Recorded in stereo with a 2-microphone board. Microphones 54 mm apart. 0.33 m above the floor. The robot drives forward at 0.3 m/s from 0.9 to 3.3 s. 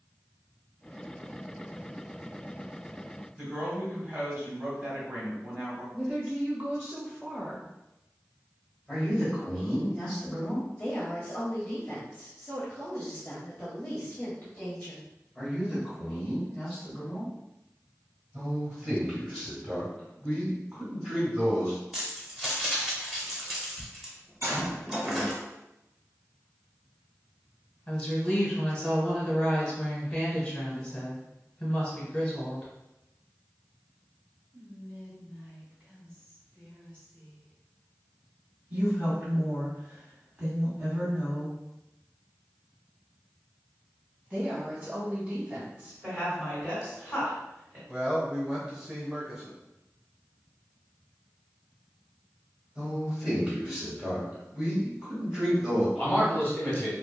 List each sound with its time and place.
3.3 s a woman speaking: 30° right (ahead or behind), 1.5 m
5.9 s a woman speaking: 20° right (ahead or behind), 0.9 m
8.9 s a man speaking: centre (ahead or behind), 1.4 m
10.8 s a woman speaking: 35° left (ahead or behind), 1.4 m
15.3 s a man speaking: centre (ahead or behind), 1.4 m
18.3 s a man speaking: 30° right (ahead or behind), 1.8 m
21.9 s keys jangling: 5° right (ahead or behind), 0.7 m
24.4 s a gunshot: 65° right (ahead or behind), 0.9 m
27.9 s a woman speaking: 15° left (ahead or behind), 0.9 m
34.5 s whispering: 35° right (ahead or behind), 1.5 m
38.7 s a woman speaking: 20° right (ahead or behind), 2.0 m
44.3 s a woman speaking: 30° right (ahead or behind), 1.6 m
46.0 s a woman speaking: 25° right (ahead or behind), 2.0 m
47.9 s a man speaking: 15° right (ahead or behind), 0.9 m
52.8 s a man speaking: 10° right (ahead or behind), 1.4 m
56.0 s a man speaking: 30° left (ahead or behind), 1.2 m